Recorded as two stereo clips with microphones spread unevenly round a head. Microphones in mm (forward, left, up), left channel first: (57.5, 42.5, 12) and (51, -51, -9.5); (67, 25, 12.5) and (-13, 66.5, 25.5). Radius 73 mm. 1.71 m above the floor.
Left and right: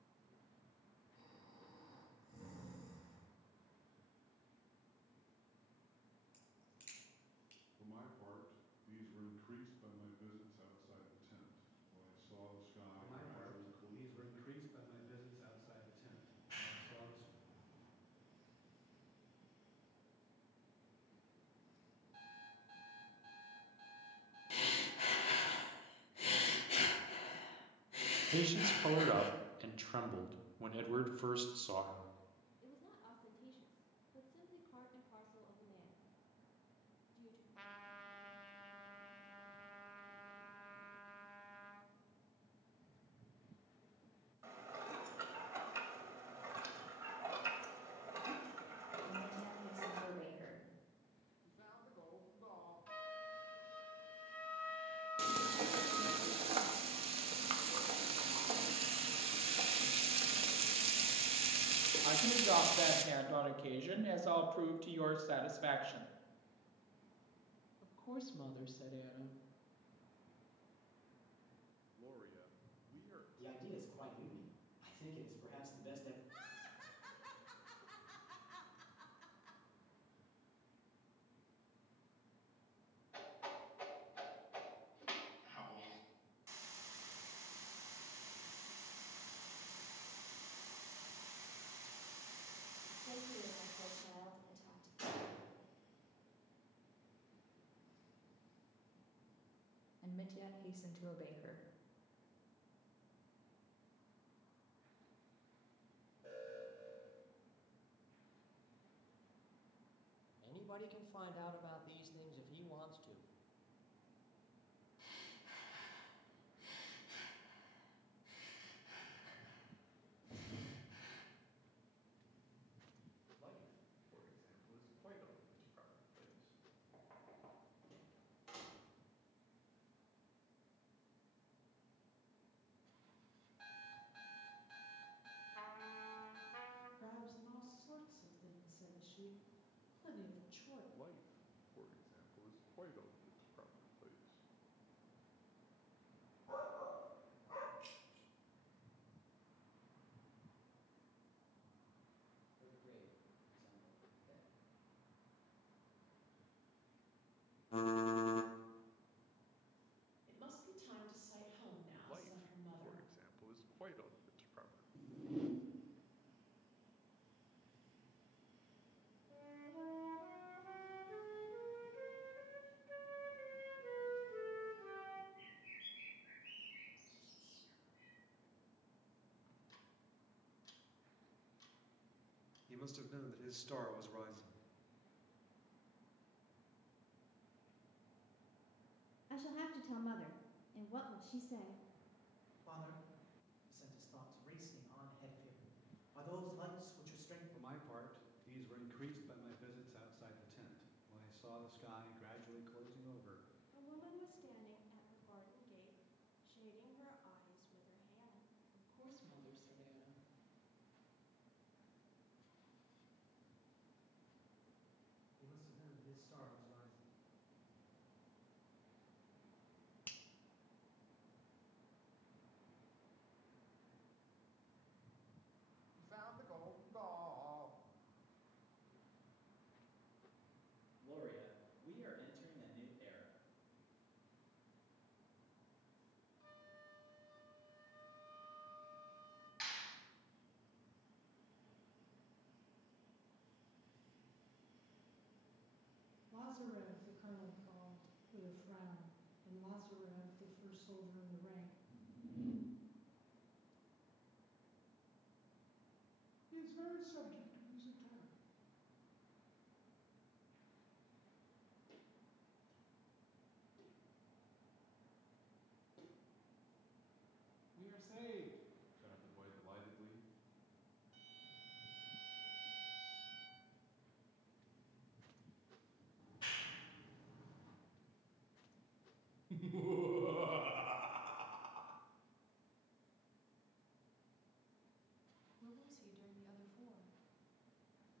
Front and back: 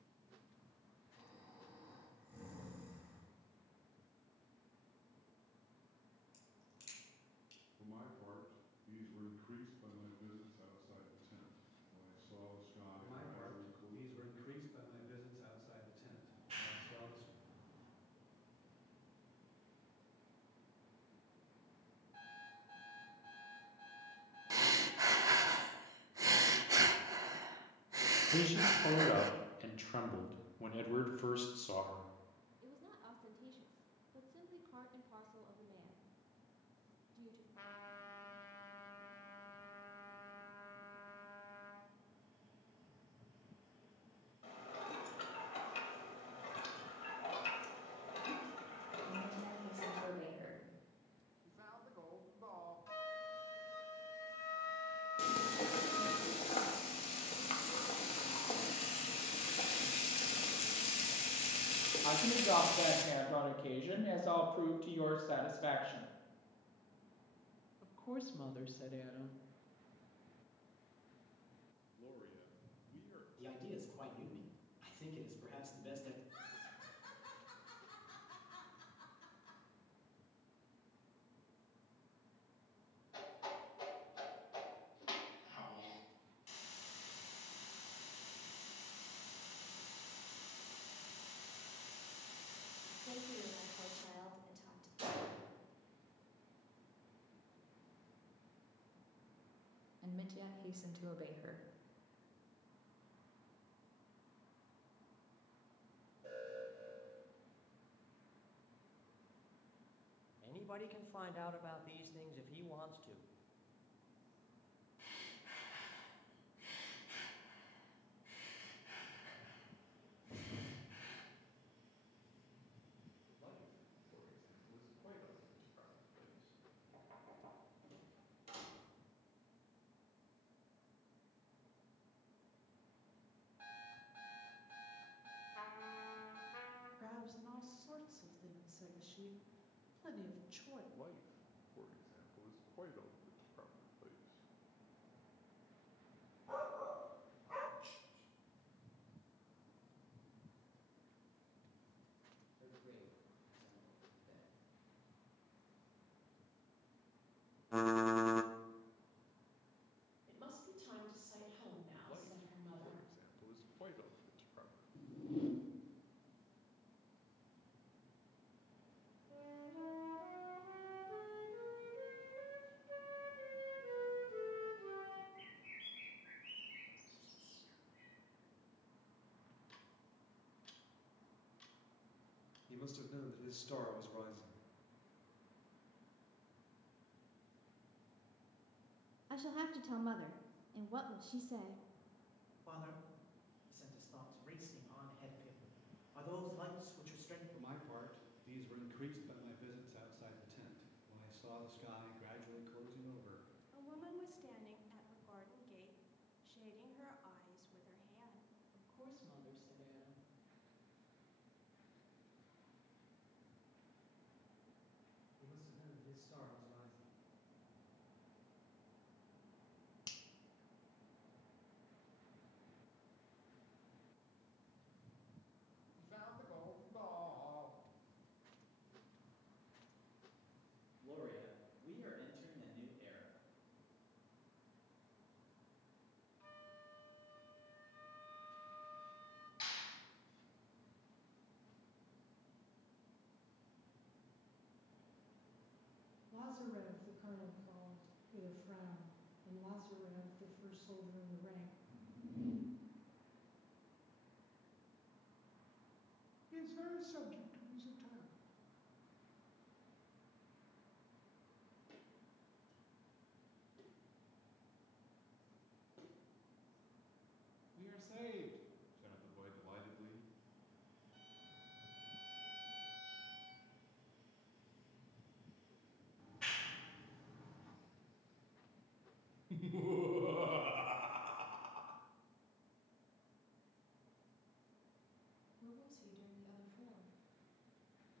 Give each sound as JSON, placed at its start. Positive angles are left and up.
{"t": 1.1, "sound": "snoring", "azimuth_deg": 80, "distance_m": 4.0}
{"t": 6.3, "sound": "a crack", "azimuth_deg": 25, "distance_m": 4.5}
{"t": 7.8, "sound": "a man speaking", "azimuth_deg": -170, "distance_m": 1.7}
{"t": 13.0, "sound": "a man speaking", "azimuth_deg": 15, "distance_m": 5.0}
{"t": 16.3, "sound": "a clap", "azimuth_deg": 150, "distance_m": 3.5}
{"t": 22.1, "sound": "an alarm clock", "azimuth_deg": -145, "distance_m": 2.5}
{"t": 24.5, "sound": "breathing", "azimuth_deg": 105, "distance_m": 0.6}
{"t": 28.3, "sound": "a man speaking", "azimuth_deg": -65, "distance_m": 1.0}
{"t": 32.6, "sound": "a woman speaking", "azimuth_deg": 125, "distance_m": 0.7}
{"t": 37.5, "sound": "a trumpet", "azimuth_deg": 15, "distance_m": 0.8}
{"t": 44.4, "sound": "dishes clattering", "azimuth_deg": -25, "distance_m": 1.7}
{"t": 49.0, "sound": "a woman speaking", "azimuth_deg": 160, "distance_m": 3.0}
{"t": 51.5, "sound": "a man speaking", "azimuth_deg": 100, "distance_m": 1.4}
{"t": 52.9, "sound": "a flute", "azimuth_deg": 30, "distance_m": 1.0}
{"t": 55.2, "sound": "frying", "azimuth_deg": -75, "distance_m": 0.8}
{"t": 62.0, "sound": "a woman speaking", "azimuth_deg": -85, "distance_m": 0.9}
{"t": 67.8, "sound": "a woman speaking", "azimuth_deg": 50, "distance_m": 1.0}
{"t": 71.9, "sound": "a man speaking", "azimuth_deg": -35, "distance_m": 1.0}
{"t": 73.4, "sound": "a man speaking", "azimuth_deg": 55, "distance_m": 4.5}
{"t": 76.3, "sound": "laughter", "azimuth_deg": 5, "distance_m": 3.5}
{"t": 83.1, "sound": "a whoosh", "azimuth_deg": 15, "distance_m": 1.9}
{"t": 86.5, "sound": "a hiss", "azimuth_deg": -30, "distance_m": 1.6}
{"t": 93.0, "sound": "a woman speaking", "azimuth_deg": 65, "distance_m": 3.5}
{"t": 95.0, "sound": "a gunshot", "azimuth_deg": 165, "distance_m": 4.5}
{"t": 100.0, "sound": "a woman speaking", "azimuth_deg": 130, "distance_m": 1.0}
{"t": 106.2, "sound": "an alarm", "azimuth_deg": -175, "distance_m": 3.5}
{"t": 110.4, "sound": "a man speaking", "azimuth_deg": 45, "distance_m": 1.0}
{"t": 115.0, "sound": "breathing", "azimuth_deg": 40, "distance_m": 1.9}
{"t": 120.2, "sound": "a thud", "azimuth_deg": 30, "distance_m": 4.5}
{"t": 123.4, "sound": "a man speaking", "azimuth_deg": 0, "distance_m": 2.5}
{"t": 126.9, "sound": "knocking", "azimuth_deg": 165, "distance_m": 1.8}
{"t": 133.6, "sound": "an alarm clock", "azimuth_deg": 160, "distance_m": 1.2}
{"t": 135.6, "sound": "a trumpet", "azimuth_deg": 30, "distance_m": 1.3}
{"t": 137.0, "sound": "a woman speaking", "azimuth_deg": 75, "distance_m": 1.6}
{"t": 140.9, "sound": "a man speaking", "azimuth_deg": 35, "distance_m": 0.6}
{"t": 146.5, "sound": "a shout", "azimuth_deg": 75, "distance_m": 0.8}
{"t": 147.8, "sound": "keys jangling", "azimuth_deg": -150, "distance_m": 2.5}
{"t": 152.6, "sound": "a man speaking", "azimuth_deg": 150, "distance_m": 2.0}
{"t": 157.7, "sound": "typing on a keyboard", "azimuth_deg": 65, "distance_m": 0.6}
{"t": 160.3, "sound": "a woman speaking", "azimuth_deg": -150, "distance_m": 3.5}
{"t": 162.0, "sound": "a man speaking", "azimuth_deg": -10, "distance_m": 0.9}
{"t": 164.9, "sound": "a whoosh", "azimuth_deg": 0, "distance_m": 0.9}
{"t": 169.3, "sound": "a flute", "azimuth_deg": 180, "distance_m": 1.1}
{"t": 175.3, "sound": "a bird", "azimuth_deg": 50, "distance_m": 4.5}
{"t": 179.5, "sound": "ticking", "azimuth_deg": 55, "distance_m": 1.4}
{"t": 182.7, "sound": "a man speaking", "azimuth_deg": -5, "distance_m": 1.6}
{"t": 189.3, "sound": "a woman speaking", "azimuth_deg": 120, "distance_m": 0.6}
{"t": 192.7, "sound": "a man speaking", "azimuth_deg": 45, "distance_m": 3.5}
{"t": 197.5, "sound": "a man speaking", "azimuth_deg": 175, "distance_m": 1.2}
{"t": 203.7, "sound": "a woman speaking", "azimuth_deg": 65, "distance_m": 1.8}
{"t": 208.7, "sound": "a woman speaking", "azimuth_deg": -120, "distance_m": 1.9}
{"t": 215.4, "sound": "a man speaking", "azimuth_deg": 20, "distance_m": 2.0}
{"t": 220.1, "sound": "a finger snap", "azimuth_deg": 20, "distance_m": 0.9}
{"t": 226.0, "sound": "a man speaking", "azimuth_deg": -40, "distance_m": 1.3}
{"t": 231.0, "sound": "a man speaking", "azimuth_deg": -165, "distance_m": 2.5}
{"t": 236.4, "sound": "a flute", "azimuth_deg": 45, "distance_m": 1.3}
{"t": 239.6, "sound": "a clap", "azimuth_deg": 5, "distance_m": 3.5}
{"t": 246.3, "sound": "a woman speaking", "azimuth_deg": -155, "distance_m": 1.5}
{"t": 251.9, "sound": "a whoosh", "azimuth_deg": 105, "distance_m": 3.5}
{"t": 256.5, "sound": "a man speaking", "azimuth_deg": 70, "distance_m": 3.0}
{"t": 261.9, "sound": "footsteps", "azimuth_deg": 55, "distance_m": 4.0}
{"t": 267.8, "sound": "a man speaking", "azimuth_deg": -170, "distance_m": 1.6}
{"t": 271.1, "sound": "a violin", "azimuth_deg": -115, "distance_m": 0.8}
{"t": 276.2, "sound": "a clap", "azimuth_deg": 60, "distance_m": 2.5}
{"t": 279.5, "sound": "laughter", "azimuth_deg": -155, "distance_m": 0.6}
{"t": 285.6, "sound": "a woman speaking", "azimuth_deg": 5, "distance_m": 3.0}